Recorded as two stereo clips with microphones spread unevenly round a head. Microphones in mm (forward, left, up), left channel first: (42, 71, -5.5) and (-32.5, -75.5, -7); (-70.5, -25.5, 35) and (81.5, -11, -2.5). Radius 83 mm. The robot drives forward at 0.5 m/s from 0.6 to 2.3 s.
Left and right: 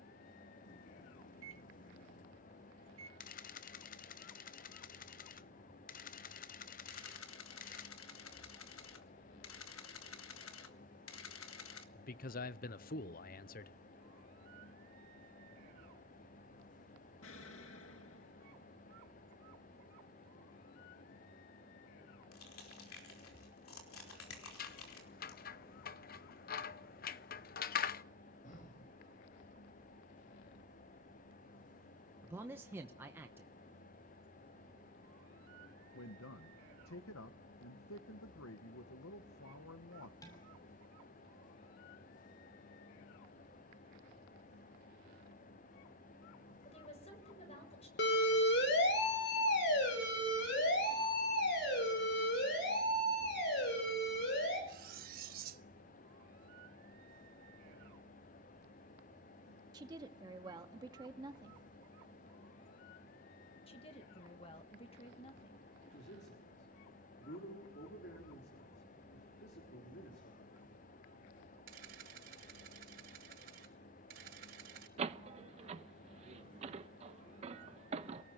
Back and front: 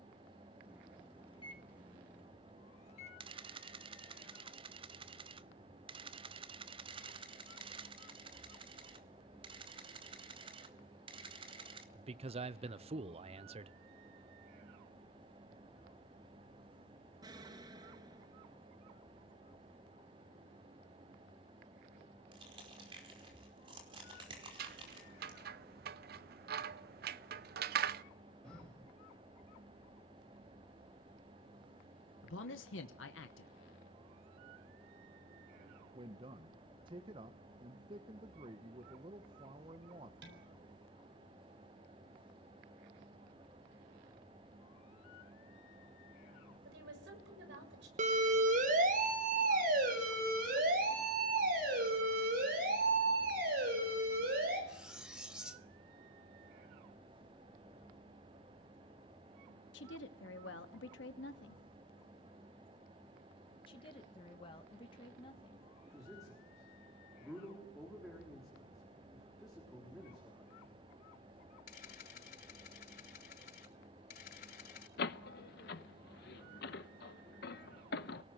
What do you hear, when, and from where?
1.3 s a microwave: 115° right, 2.5 m; by 3.1 s 125° right, 2.5 m
3.2 s a camera shutter: 40° left, 0.7 m
6.9 s a camera shutter: 65° left, 1.7 m
11.9 s a man speaking: 35° left, 0.6 m
17.2 s an explosion: 70° left, 2.5 m
22.3 s crushing: 70° left, 5 m
24.6 s scissors: 25° left, 0.7 m
28.4 s breathing: 105° left, 3 m
32.2 s a man speaking: 165° left, 1.0 m
35.9 s a man speaking: 65° left, 1.0 m
40.2 s dishes clattering: 5° right, 6 m
46.6 s a woman speaking: 10° left, 7 m
48.0 s a siren: 40° left, 2 m
54.7 s cutlery clinking: 85° right, 1.1 m
59.7 s a woman speaking: 175° left, 1.8 m
63.7 s a woman speaking: 120° left, 1.9 m
65.9 s a man speaking: 95° left, 4 m
71.7 s a camera shutter: 150° right, 5.5 m
75.0 s a door slam: 170° right, 0.9 m